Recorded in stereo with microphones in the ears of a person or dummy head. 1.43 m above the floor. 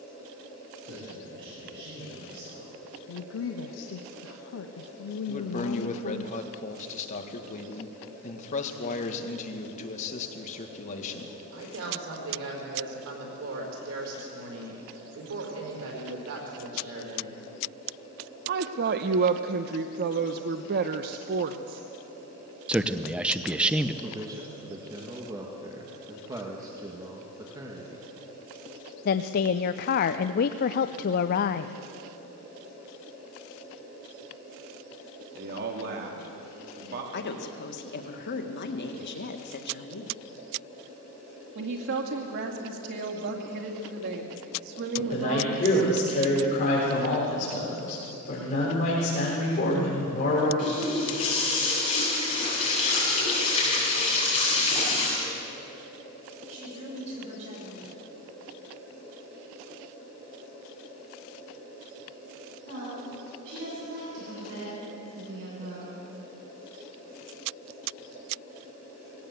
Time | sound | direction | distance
0.8 | a man speaking | 55° right (ahead or behind) | 6.5 m
3.1 | a woman speaking | 80° left | 1.1 m
5.3 | a man speaking | 45° left (ahead or behind) | 1.9 m
11.5 | a woman speaking | 80° right | 5 m
18.5 | a woman speaking | 55° right (ahead or behind) | 0.9 m
22.7 | a man speaking | 5° right (ahead or behind) | 0.8 m
24.0 | a man speaking | 20° right (ahead or behind) | 1.7 m
29.1 | a woman speaking | 50° left (ahead or behind) | 0.5 m
35.4 | a man speaking | 55° right (ahead or behind) | 2 m
37.1 | a woman speaking | 55° left (ahead or behind) | 1.6 m
41.5 | a woman speaking | 65° right (ahead or behind) | 2.5 m
45.0 | a man speaking | 50° left (ahead or behind) | 4.5 m
50.6 | a running tap | 35° left (ahead or behind) | 8 m
56.5 | a woman speaking | 35° right (ahead or behind) | 8 m
62.6 | a woman speaking | 70° right (ahead or behind) | 9.5 m